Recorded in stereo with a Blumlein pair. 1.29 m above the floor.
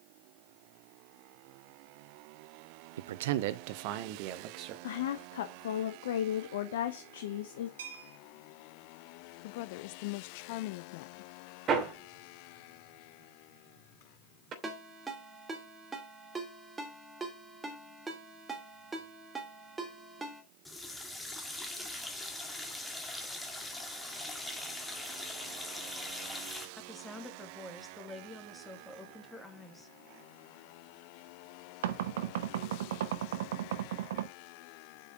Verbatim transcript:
He pretended to find the elixir. A half cupful of grated or diced cheese is... Your brother is the most charming of men. At the sound of her voice, the lady on the sofa opened her eyes.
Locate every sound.
3.0 s a man speaking: 65° right, 0.6 m; by 4.7 s 40° right, 1.8 m
4.8 s a woman speaking: 55° left, 1.1 m
7.8 s a bell: 60° right, 2 m
9.4 s a woman speaking: 50° left, 0.6 m
11.7 s hammering: 25° right, 3 m
14.6 s a ringtone: 10° right, 2.5 m
20.6 s a running tap: 5° left, 2 m
26.8 s a woman speaking: 5° left, 2.5 m
31.8 s knocking: 60° right, 0.9 m